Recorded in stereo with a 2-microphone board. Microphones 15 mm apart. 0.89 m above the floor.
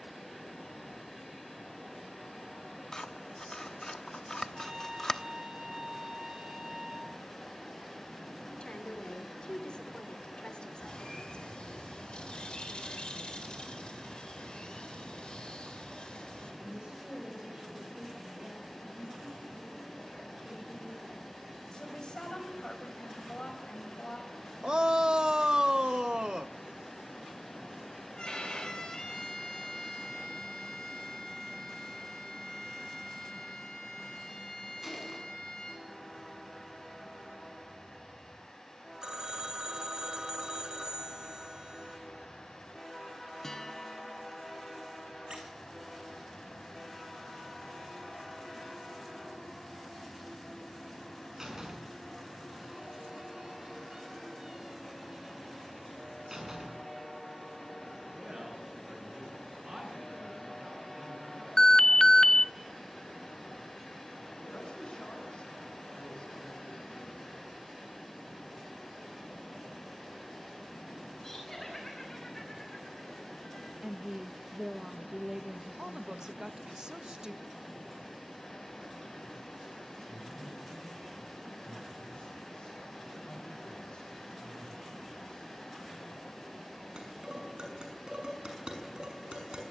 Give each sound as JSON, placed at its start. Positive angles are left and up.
{"t": 2.9, "sound": "scissors", "side_deg": 40, "distance_m": 1.0}
{"t": 4.5, "sound": "a trumpet", "side_deg": -55, "distance_m": 4.0}
{"t": 8.5, "sound": "a woman speaking", "side_deg": 80, "distance_m": 3.0}
{"t": 10.8, "sound": "a bird", "side_deg": 70, "distance_m": 4.0}
{"t": 16.6, "sound": "a woman speaking", "side_deg": -85, "distance_m": 5.0}
{"t": 21.7, "sound": "a woman speaking", "side_deg": 60, "distance_m": 5.0}
{"t": 24.6, "sound": "a shout", "side_deg": -55, "distance_m": 0.9}
{"t": 28.1, "sound": "a violin", "side_deg": 55, "distance_m": 6.5}
{"t": 34.8, "sound": "crushing", "side_deg": -20, "distance_m": 8.0}
{"t": 39.0, "sound": "a phone ringing", "side_deg": -50, "distance_m": 0.6}
{"t": 43.4, "sound": "a guitar", "side_deg": 30, "distance_m": 3.0}
{"t": 45.3, "sound": "a squeak", "side_deg": -55, "distance_m": 3.5}
{"t": 51.4, "sound": "a door slam", "side_deg": -30, "distance_m": 6.0}
{"t": 58.1, "sound": "a man speaking", "side_deg": -50, "distance_m": 10.0}
{"t": 61.6, "sound": "an alarm", "side_deg": 30, "distance_m": 0.6}
{"t": 64.4, "sound": "a man speaking", "side_deg": 80, "distance_m": 8.0}
{"t": 71.2, "sound": "laughter", "side_deg": 20, "distance_m": 9.0}
{"t": 73.8, "sound": "a woman speaking", "side_deg": -45, "distance_m": 0.6}
{"t": 75.8, "sound": "a woman speaking", "side_deg": -45, "distance_m": 1.0}
{"t": 80.1, "sound": "a man speaking", "side_deg": 85, "distance_m": 4.0}
{"t": 87.0, "sound": "dishes clattering", "side_deg": -55, "distance_m": 6.5}